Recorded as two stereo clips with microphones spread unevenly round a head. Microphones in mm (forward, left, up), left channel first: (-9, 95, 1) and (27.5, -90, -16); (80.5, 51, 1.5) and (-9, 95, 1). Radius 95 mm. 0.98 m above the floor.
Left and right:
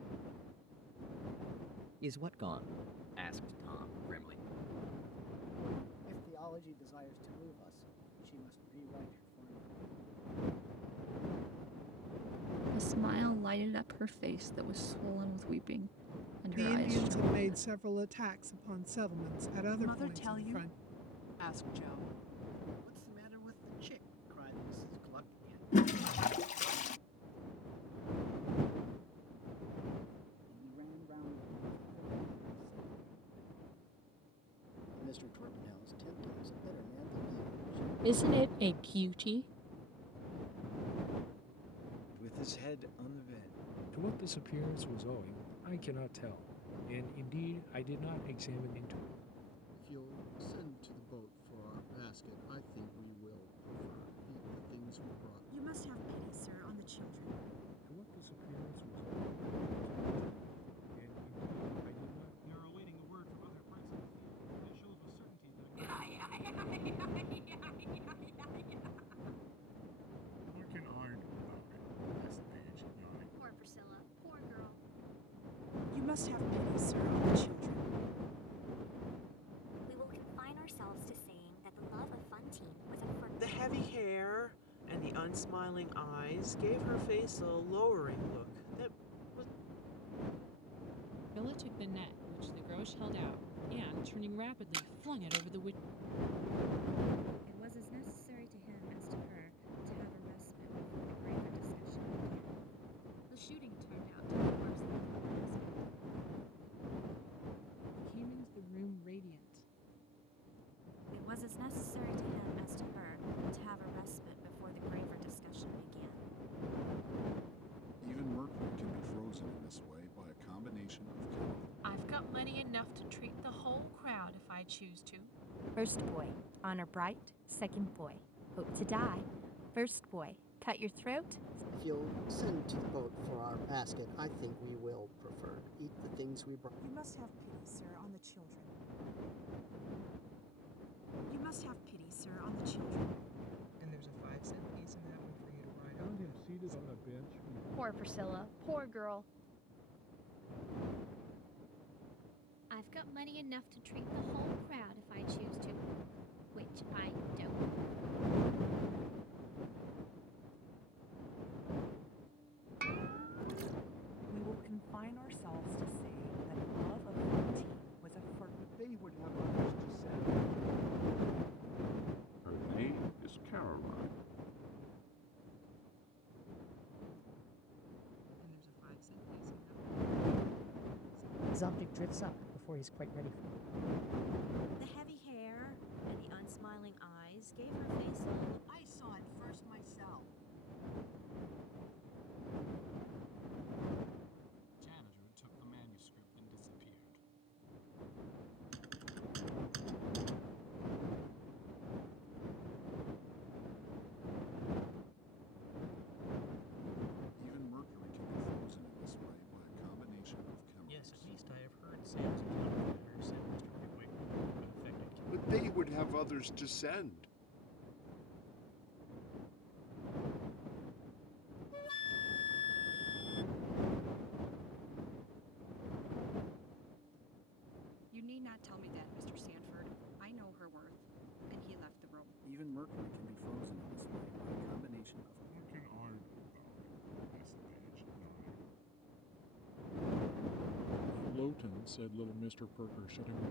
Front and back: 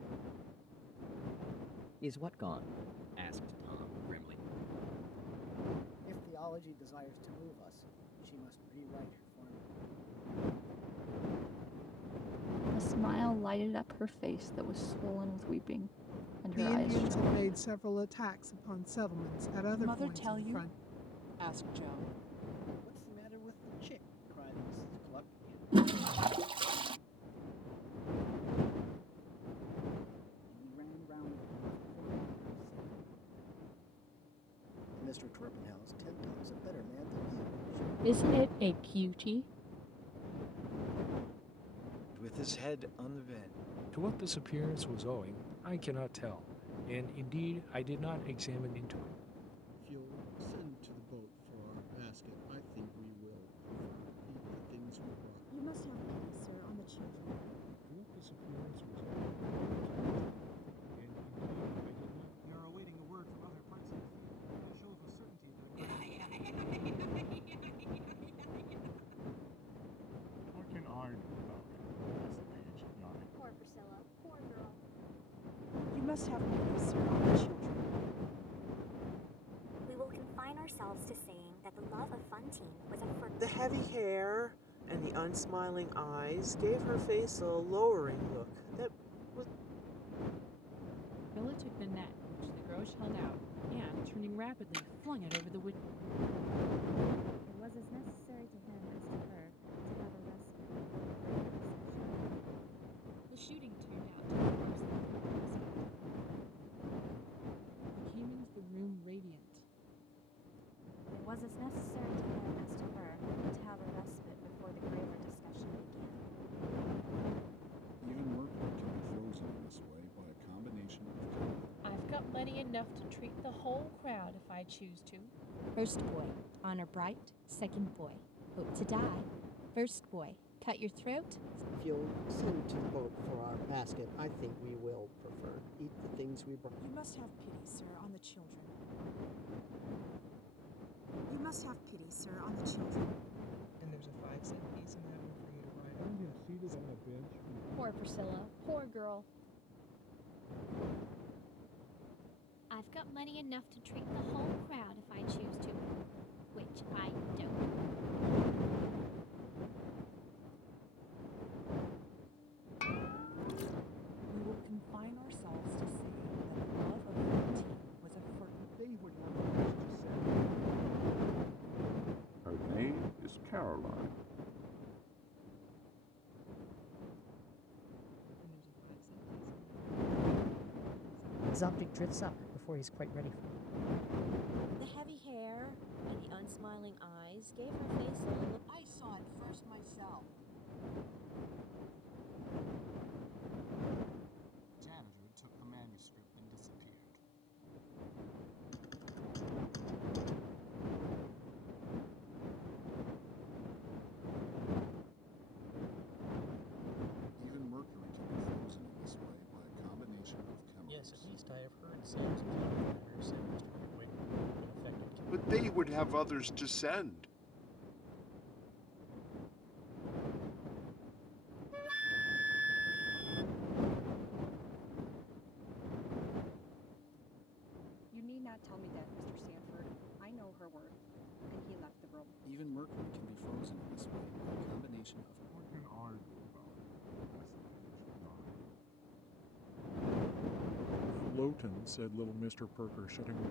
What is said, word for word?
Is what gone? Asked Tom grimly. If theology desires to move us, she must rewrite her formula. A smile lighted up her face that was swollen with weeping, and her the eyes Indians had made several attacks upon settlements at other Mother points tell in you? Front. Asked Joe. What's the matter with the chick? Cried Missus Gluck. And he ran round the Mister Torpenhow's ten times a better man than you. Isn't it a cutie? With his head on the vent. To what this appearance was owing, I cannot tell, and indeed I did not examine into it. If you'll send to the boat for our basket, I think we will prefer eat the things we brought. You must have pity, sir, on the children. To what this appearance was owing, and indeed I did not. We are awaiting a word from other parts of the field that shows with certainty that. What can I do about it? Poor Priscilla, poor girl. You must have pity, sir, on the children. We will confine ourselves to saying that the love of Fantine was a first. The heavy hair and the unsmiling eyes gave her face a lowering look that was. Bella took the net which the Groche held out and, turning rapidly, flung it over the window. It was as necessary to him as to her to have a respite from the greater discussion. The shooting turned out to be worse than expected. He came into the room radiant. It was as necessary to him as to her to have a respite before the graver discussion began. Even mercury can be frozen in this way by a combination of chemicals. I've got money enough to treat the whole crowd if I choose to. First boy, honor bright. Second boy, hope to die. First boy, cut your throat. If you'll send to the boat for our basket, I think we will prefer eat the things we brought. You must have pity, sir, on the children. You must have pity, sir, on the children. And there's a five cent piece in that one for you to ride on. Found him seated on a bench. Poor Priscilla, poor girl. I've got money enough to treat the whole crowd if I choose to, which I don't. We will confine ourselves to saying that the love of Fantine was a firm. They would have much to say. Her name is Caroline. His object drifts up before he's quite ready for it. The heavy hair and the unsmiling eyes gave her face a little. I saw it first myself. Janitor took the manuscript and disappeared. Even mercury can be frozen in this way by a combination of chemicals. Yes, at least I have heard Sam's counterfeiter send Mister Hardwick with effective chemicals. But they would have others to send. You need not tell me that, Mister Sanford. I know her worth. And he left the room. Even mercury can be frozen in this way by a combination of. What can I do about it? Lowton, said little Mister Perker, shutting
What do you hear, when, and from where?
2.0 s a man speaking: 100° right; by 4.4 s 175° left
6.1 s a man speaking: 25° left
12.7 s a woman speaking: 115° right
16.6 s a woman speaking: 65° right
19.7 s a woman speaking: 125° left
22.8 s a man speaking: 70° right
25.7 s a toilet flushing: 150° left
30.5 s a man speaking: 25° right
35.0 s a man speaking: 35° left
38.0 s a woman speaking: 145° right
42.1 s a man speaking: 60° left
43.9 s a man speaking: 70° left
49.7 s a man speaking: 170° left
55.5 s a woman speaking: 95° right
57.9 s a man speaking: straight behind
62.4 s a man speaking: 100° left
65.8 s laughter: 160° right
70.5 s a man speaking: 115° right
73.4 s a woman speaking: 100° right
75.9 s a woman speaking: 110° right
79.9 s a woman speaking: 90° left
83.4 s a woman speaking: 100° left
91.3 s a woman speaking: 130° right
94.7 s a camera shutter: 145° right
97.5 s a woman speaking: 125° right
103.3 s a woman speaking: 145° left
108.0 s a woman speaking: 150° left
111.1 s a woman speaking: 100° right
118.0 s a man speaking: 165° right
121.8 s a woman speaking: 85° right
125.8 s a woman speaking: 155° right
131.7 s a man speaking: 150° right
136.8 s a woman speaking: 10° right
141.3 s a woman speaking: 100° left
143.8 s a woman speaking: 45° right
145.8 s a man speaking: 165° right
147.8 s a woman speaking: 160° right
152.7 s a woman speaking: 45° right
162.8 s a bell: 35° right
164.3 s a woman speaking: 175° right
168.6 s a man speaking: straight behind
172.4 s a man speaking: 95° left
178.4 s a woman speaking: 85° right
181.5 s a man speaking: 25° left
184.8 s a woman speaking: 115° left
188.7 s a woman speaking: 120° left
194.8 s a man speaking: 100° left
198.7 s typing on a keyboard: 100° right
207.4 s a man speaking: 110° left
210.9 s a man speaking: 115° left
215.3 s a man speaking: 55° left
221.7 s a flute: 100° left
228.1 s a woman speaking: 100° right
232.4 s a man speaking: straight ahead
235.5 s a man speaking: 130° right
241.1 s a man speaking: 35° left